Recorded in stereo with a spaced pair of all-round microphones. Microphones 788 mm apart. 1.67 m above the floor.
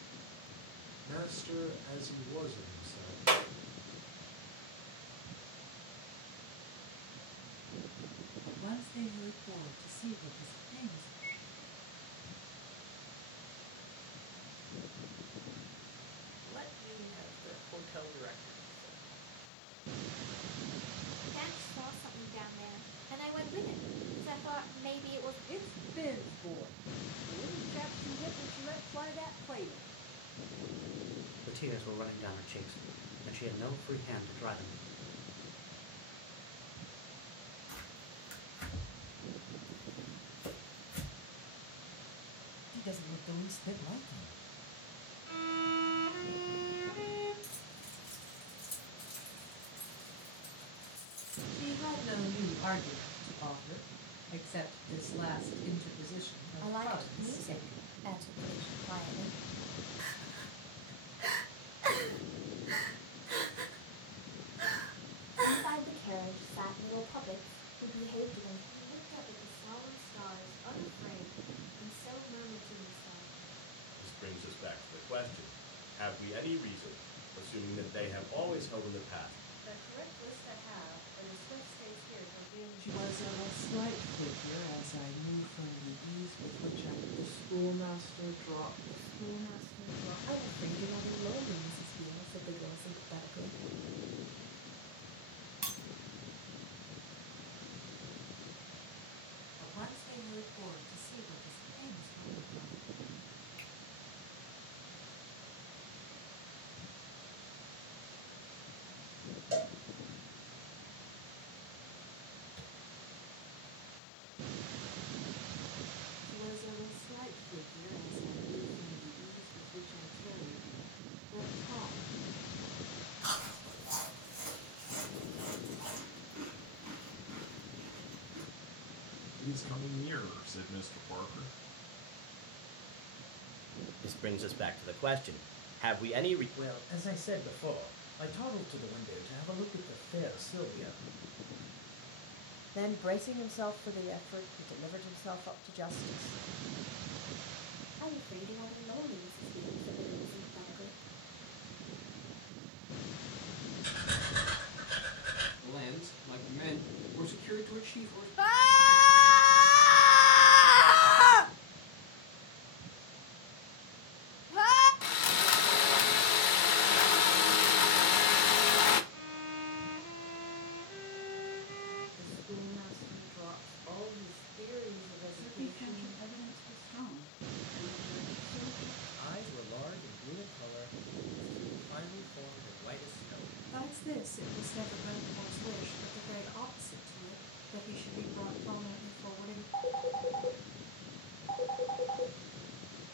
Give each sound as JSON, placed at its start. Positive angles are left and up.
{"t": 1.1, "sound": "a man speaking", "side_deg": -75, "distance_m": 1.4}
{"t": 3.3, "sound": "a clap", "side_deg": -65, "distance_m": 1.8}
{"t": 8.4, "sound": "a woman speaking", "side_deg": 15, "distance_m": 2.5}
{"t": 11.2, "sound": "a microwave", "side_deg": 15, "distance_m": 0.8}
{"t": 16.4, "sound": "a man speaking", "side_deg": -70, "distance_m": 1.3}
{"t": 21.3, "sound": "a woman speaking", "side_deg": -85, "distance_m": 1.2}
{"t": 25.5, "sound": "a woman speaking", "side_deg": 0, "distance_m": 1.2}
{"t": 31.5, "sound": "a man speaking", "side_deg": 60, "distance_m": 0.8}
{"t": 37.7, "sound": "tearing paper", "side_deg": 40, "distance_m": 1.1}
{"t": 42.7, "sound": "a man speaking", "side_deg": 40, "distance_m": 0.7}
{"t": 45.3, "sound": "a violin", "side_deg": -15, "distance_m": 1.0}
{"t": 47.4, "sound": "keys jangling", "side_deg": 65, "distance_m": 1.9}
{"t": 51.5, "sound": "a woman speaking", "side_deg": 10, "distance_m": 1.4}
{"t": 56.6, "sound": "a woman speaking", "side_deg": -40, "distance_m": 0.8}
{"t": 60.0, "sound": "crying", "side_deg": -60, "distance_m": 0.9}
{"t": 65.4, "sound": "a woman speaking", "side_deg": 70, "distance_m": 1.4}
{"t": 68.7, "sound": "a woman speaking", "side_deg": -75, "distance_m": 1.9}
{"t": 74.0, "sound": "a man speaking", "side_deg": 55, "distance_m": 1.1}
{"t": 79.7, "sound": "a woman speaking", "side_deg": -50, "distance_m": 1.4}
{"t": 82.8, "sound": "a woman speaking", "side_deg": 45, "distance_m": 0.9}
{"t": 87.2, "sound": "a woman speaking", "side_deg": -75, "distance_m": 1.5}
{"t": 88.9, "sound": "a woman speaking", "side_deg": 15, "distance_m": 2.5}
{"t": 90.3, "sound": "a woman speaking", "side_deg": -55, "distance_m": 0.9}
{"t": 95.6, "sound": "breaking glass", "side_deg": -30, "distance_m": 1.1}
{"t": 99.6, "sound": "a woman speaking", "side_deg": 15, "distance_m": 2.5}
{"t": 103.6, "sound": "a finger snap", "side_deg": -40, "distance_m": 1.5}
{"t": 109.5, "sound": "a cowbell", "side_deg": -70, "distance_m": 1.7}
{"t": 112.6, "sound": "tapping", "side_deg": 80, "distance_m": 2.5}
{"t": 116.2, "sound": "a woman speaking", "side_deg": -10, "distance_m": 1.3}
{"t": 123.2, "sound": "chewing", "side_deg": -20, "distance_m": 1.4}
{"t": 129.4, "sound": "a man speaking", "side_deg": 20, "distance_m": 0.8}
{"t": 134.0, "sound": "a man speaking", "side_deg": -65, "distance_m": 0.7}
{"t": 136.6, "sound": "a man speaking", "side_deg": 50, "distance_m": 0.7}
{"t": 142.8, "sound": "a woman speaking", "side_deg": 45, "distance_m": 0.6}
{"t": 148.0, "sound": "a woman speaking", "side_deg": 80, "distance_m": 1.4}
{"t": 153.8, "sound": "breathing", "side_deg": 10, "distance_m": 2.0}
{"t": 155.6, "sound": "a man speaking", "side_deg": 30, "distance_m": 1.1}
{"t": 158.4, "sound": "a shout", "side_deg": 80, "distance_m": 0.5}
{"t": 165.0, "sound": "sawing", "side_deg": 80, "distance_m": 0.6}
{"t": 169.1, "sound": "a violin", "side_deg": -40, "distance_m": 2.0}
{"t": 172.2, "sound": "a woman speaking", "side_deg": 0, "distance_m": 1.8}
{"t": 175.2, "sound": "a woman speaking", "side_deg": 20, "distance_m": 1.6}
{"t": 179.0, "sound": "a man speaking", "side_deg": 15, "distance_m": 0.5}
{"t": 183.7, "sound": "a woman speaking", "side_deg": 10, "distance_m": 1.4}
{"t": 189.7, "sound": "a phone ringing", "side_deg": 10, "distance_m": 0.8}